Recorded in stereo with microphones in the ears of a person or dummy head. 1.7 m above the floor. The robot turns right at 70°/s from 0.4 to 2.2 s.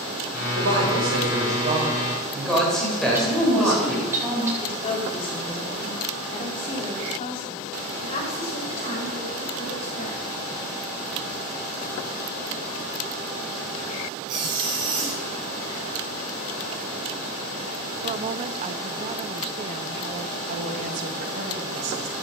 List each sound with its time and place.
0.6 s a woman speaking: 115° right, 8 m; by 4.0 s straight ahead, 8 m
3.0 s a woman speaking: 15° right (ahead or behind), 10 m
4.6 s a woman speaking: 35° left (ahead or behind), 5 m
8.0 s a woman speaking: 35° left (ahead or behind), 6 m
14.3 s a zipper: 30° right (ahead or behind), 6.5 m
18.0 s a woman speaking: 30° right (ahead or behind), 0.6 m
20.5 s a woman speaking: 65° right (ahead or behind), 3 m